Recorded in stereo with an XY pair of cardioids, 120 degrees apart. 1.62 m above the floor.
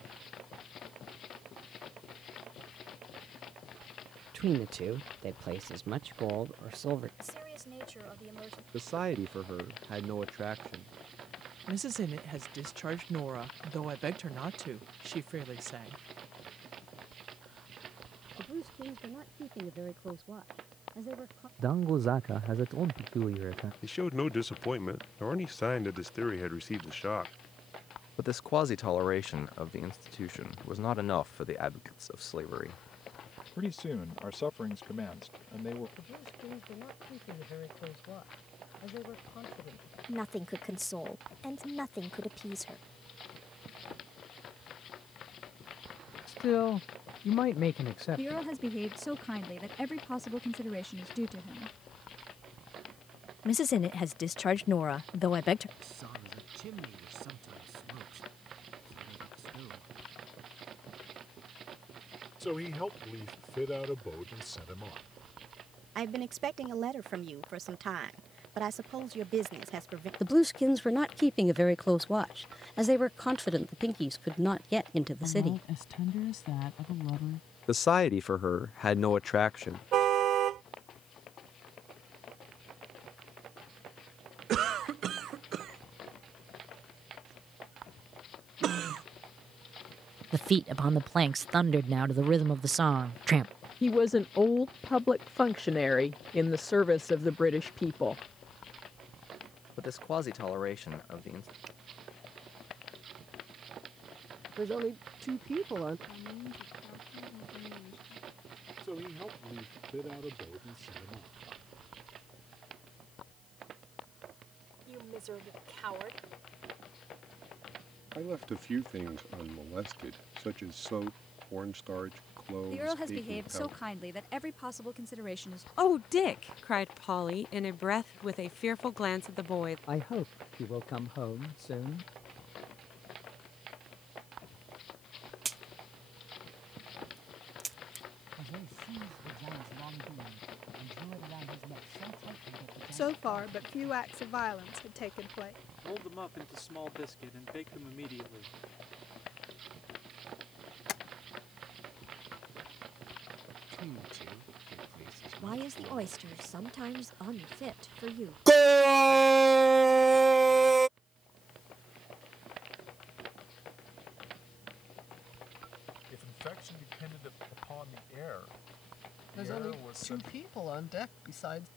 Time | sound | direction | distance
4.3 | a man speaking | 60° right | ?
7.2 | a woman speaking | 30° right | ?
8.7 | a man speaking | 50° right | ?
11.7 | a woman speaking | 50° right | ?
18.4 | a woman speaking | 35° right | ?
21.6 | a man speaking | 50° right | ?
23.8 | a man speaking | 15° left | ?
28.2 | a man speaking | 55° left | ?
33.6 | a man speaking | 25° left | ?
36.0 | a woman speaking | 55° left | ?
40.1 | a woman speaking | 5° left | ?
46.3 | a man speaking | 55° left | ?
48.2 | a woman speaking | straight ahead | ?
53.5 | a woman speaking | 45° left | ?
55.8 | a man speaking | 70° right | ?
62.4 | a man speaking | 5° left | ?
66.0 | a woman speaking | 55° right | ?
70.2 | a woman speaking | straight ahead | ?
75.2 | a woman speaking | 70° left | ?
77.7 | a man speaking | 40° left | ?
79.9 | a car horn | 65° right | ?
84.5 | a cough | 60° right | ?
90.3 | a man speaking | 35° right | ?
93.8 | a woman speaking | 15° left | ?
99.8 | a man speaking | 50° left | ?
101.7 | a finger snap | 45° right | ?
104.6 | a woman speaking | 30° right | ?
106.1 | a woman speaking | 70° left | ?
108.8 | a man speaking | 15° right | ?
114.9 | a woman speaking | 55° right | ?
118.2 | a man speaking | 35° right | ?
122.7 | a woman speaking | straight ahead | ?
125.8 | a woman speaking | 40° left | ?
129.9 | a man speaking | 45° left | ?
135.4 | a crack | 30° right | ?
138.4 | a man speaking | 60° right | ?
142.9 | a woman speaking | 60° left | ?
145.8 | a man speaking | 20° left | ?
150.9 | tapping | 65° left | ?
153.7 | a man speaking | 70° right | ?
155.4 | a woman speaking | 50° right | ?
158.5 | a shout | 20° right | ?
166.1 | a man speaking | 55° left | ?
169.4 | a woman speaking | 55° left | ?